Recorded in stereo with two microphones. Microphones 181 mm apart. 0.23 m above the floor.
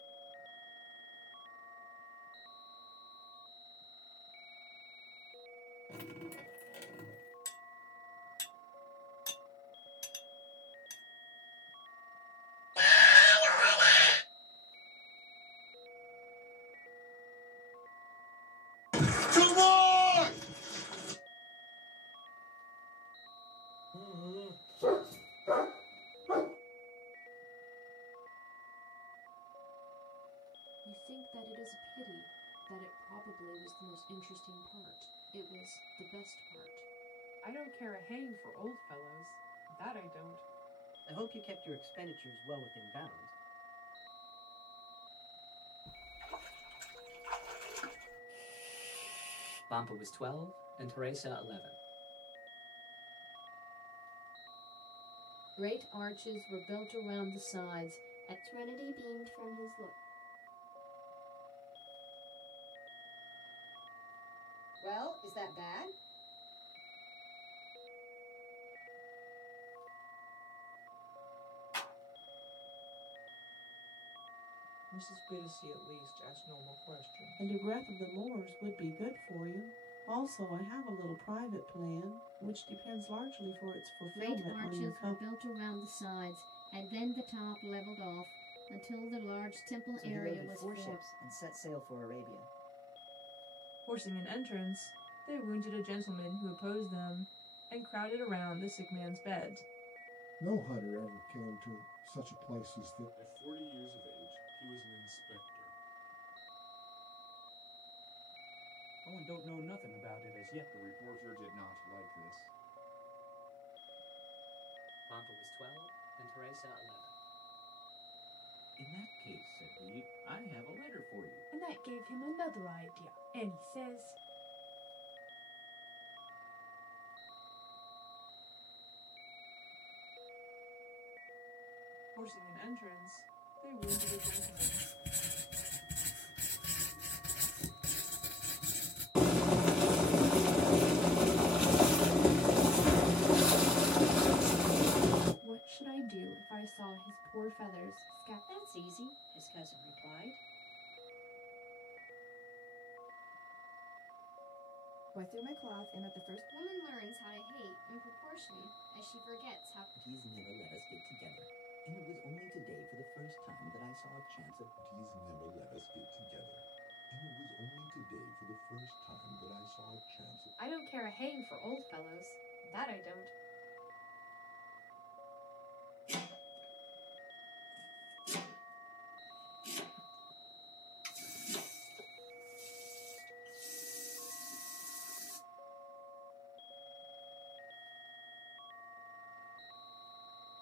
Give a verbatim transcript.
That it is a pity that it probably was the most interesting part. It was the best part. I don't care a hang for old fellows. That I don't. I hope you kept your expenditures well within bounds. Vampa was twelve and Teresa eleven. Great arches were built around the sides. Serenity beamed from his look. Well, is that bad? Missus Biddisy at least asked normal questions. And a breath of the moors would be good for you. Also, I have a little private plan, which depends largely for its fulfillment on your company. Great arches were built around the sides, and then the top leveled off until the large temple so area was four ships and set sail for Arabia. Forcing an entrance, they wounded a gentleman who opposed them and crowded around the sick man's bed. No hunter ever came to such a place as this. At forty years of age, he was an inspector. Owen don't know nothing about it as yet. The reporter did not like this. Vampa was twelve and Teresa eleven. In that case, said he, I have a letter for you. And that gave him another idea. And he says, forcing an entrance, they wounded a gentleman. What should I do if I saw his poor feathers scattered? That's easy, his cousin replied. Go through my cloth, and at the first woman learns how to hate in proportion as she forgets how. He's never let us get together, and it was only today for the first time that I saw a chance of. He's never let us get together, and it was only today for the first time that I saw a chance of. I don't care a hang for old fellows. That I don't.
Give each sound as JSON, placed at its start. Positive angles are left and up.
{"t": 5.9, "sound": "dripping", "side_deg": 15, "distance_m": 1.0}
{"t": 7.5, "sound": "cutlery clinking", "side_deg": 20, "distance_m": 0.6}
{"t": 12.8, "sound": "a shout", "side_deg": 10, "distance_m": 1.0}
{"t": 18.9, "sound": "a shout", "side_deg": 15, "distance_m": 1.2}
{"t": 23.9, "sound": "a dog barking", "side_deg": 5, "distance_m": 1.1}
{"t": 30.9, "sound": "a woman speaking", "side_deg": -25, "distance_m": 1.9}
{"t": 37.4, "sound": "a woman speaking", "side_deg": -10, "distance_m": 1.2}
{"t": 41.1, "sound": "a man speaking", "side_deg": -5, "distance_m": 1.3}
{"t": 45.9, "sound": "a splash", "side_deg": -30, "distance_m": 1.3}
{"t": 48.3, "sound": "a hiss", "side_deg": -45, "distance_m": 1.2}
{"t": 49.7, "sound": "a man speaking", "side_deg": 0, "distance_m": 1.0}
{"t": 55.6, "sound": "a woman speaking", "side_deg": 25, "distance_m": 1.0}
{"t": 58.4, "sound": "a woman speaking", "side_deg": -30, "distance_m": 1.9}
{"t": 64.8, "sound": "a woman speaking", "side_deg": 20, "distance_m": 1.1}
{"t": 71.7, "sound": "a clap", "side_deg": 15, "distance_m": 1.6}
{"t": 74.9, "sound": "a woman speaking", "side_deg": 25, "distance_m": 1.0}
{"t": 77.4, "sound": "a woman speaking", "side_deg": -30, "distance_m": 1.2}
{"t": 84.2, "sound": "a woman speaking", "side_deg": -35, "distance_m": 2.0}
{"t": 90.0, "sound": "a man speaking", "side_deg": 15, "distance_m": 1.1}
{"t": 93.9, "sound": "a woman speaking", "side_deg": 10, "distance_m": 1.0}
{"t": 100.4, "sound": "a man speaking", "side_deg": 25, "distance_m": 1.7}
{"t": 103.2, "sound": "a man speaking", "side_deg": -30, "distance_m": 1.9}
{"t": 109.0, "sound": "a man speaking", "side_deg": 20, "distance_m": 1.0}
{"t": 110.7, "sound": "a man speaking", "side_deg": -30, "distance_m": 2.0}
{"t": 115.1, "sound": "a man speaking", "side_deg": -15, "distance_m": 1.4}
{"t": 118.8, "sound": "a man speaking", "side_deg": -20, "distance_m": 1.1}
{"t": 121.5, "sound": "a woman speaking", "side_deg": -5, "distance_m": 1.1}
{"t": 132.2, "sound": "a woman speaking", "side_deg": 15, "distance_m": 1.2}
{"t": 133.8, "sound": "writing", "side_deg": 70, "distance_m": 0.8}
{"t": 139.2, "sound": "boiling", "side_deg": -5, "distance_m": 0.8}
{"t": 145.4, "sound": "a woman speaking", "side_deg": 10, "distance_m": 1.6}
{"t": 148.5, "sound": "a woman speaking", "side_deg": 10, "distance_m": 1.6}
{"t": 155.1, "sound": "a woman speaking", "side_deg": -25, "distance_m": 1.0}
{"t": 156.5, "sound": "a woman speaking", "side_deg": -30, "distance_m": 1.9}
{"t": 159.9, "sound": "a man speaking", "side_deg": -25, "distance_m": 1.4}
{"t": 164.8, "sound": "a man speaking", "side_deg": 30, "distance_m": 1.1}
{"t": 170.6, "sound": "a woman speaking", "side_deg": 20, "distance_m": 1.2}
{"t": 176.1, "sound": "chopping", "side_deg": -45, "distance_m": 1.1}
{"t": 181.0, "sound": "a running tap", "side_deg": -45, "distance_m": 1.5}